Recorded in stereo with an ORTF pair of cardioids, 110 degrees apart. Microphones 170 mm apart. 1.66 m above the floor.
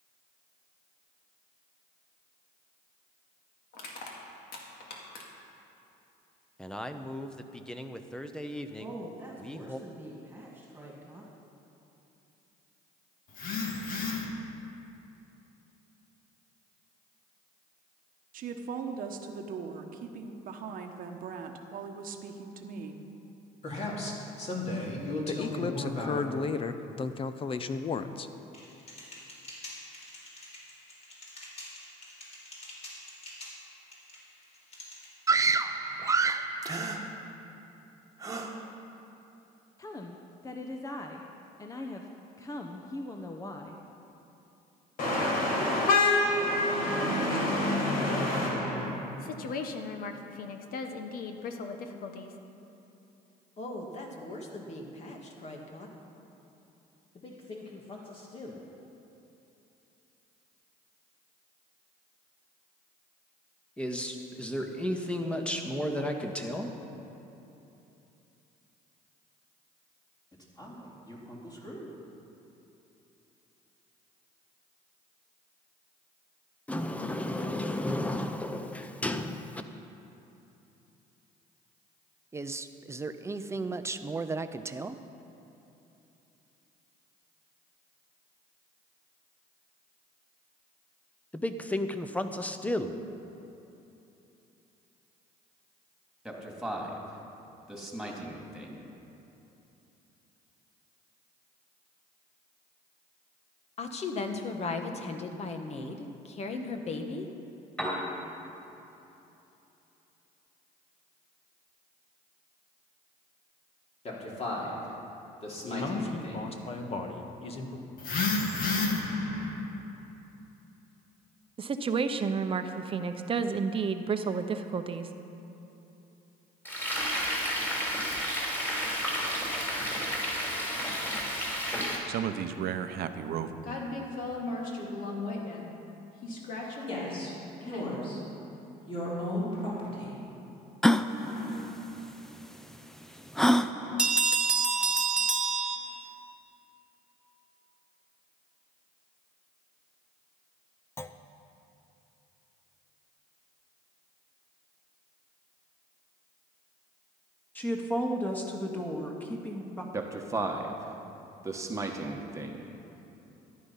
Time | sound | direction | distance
3.7 | crushing | 70° left | 2 m
6.6 | a man speaking | 5° left | 0.9 m
8.8 | a woman speaking | 15° right | 2 m
13.3 | a phone buzzing | 60° left | 2 m
18.3 | a woman speaking | 60° right | 1.1 m
23.6 | a man speaking | 45° left | 3.5 m
25.3 | a man speaking | 35° left | 0.8 m
28.5 | typing on a keyboard | 45° left | 4.5 m
35.3 | a scream | 20° right | 0.7 m
36.6 | a gasp | 20° right | 1.5 m
39.8 | a woman speaking | 20° left | 0.9 m
45.0 | a car horn | 65° left | 3.5 m
49.2 | a woman speaking | 65° left | 1.4 m
53.6 | a woman speaking | 45° left | 2 m
57.1 | a man speaking | 35° left | 1.6 m
63.8 | a man speaking | 5° left | 1.5 m
70.3 | a man speaking | 25° left | 3.5 m
76.7 | a sliding door | 10° left | 0.7 m
82.3 | a man speaking | 15° right | 0.7 m
91.3 | a man speaking | 10° left | 0.8 m
96.2 | a man speaking | straight ahead | 2.5 m
103.8 | a woman speaking | 40° left | 1.4 m
107.8 | a piano | 10° left | 4 m
114.0 | a man speaking | 40° left | 3.5 m
115.7 | a man speaking | 35° left | 1.6 m
118.0 | a phone buzzing | 60° left | 2 m
121.6 | a woman speaking | 35° right | 0.9 m
126.7 | frying | 10° left | 3.5 m
132.1 | a man speaking | 70° right | 0.9 m
133.6 | a woman speaking | 55° left | 3 m
136.9 | a woman speaking | 35° left | 4 m
140.8 | a gasp | straight ahead | 0.5 m
144.0 | a bell | 5° right | 1.4 m
151.0 | a clunk | 15° left | 0.6 m
157.6 | a woman speaking | 10° left | 1.8 m
159.9 | a man speaking | 20° right | 1.3 m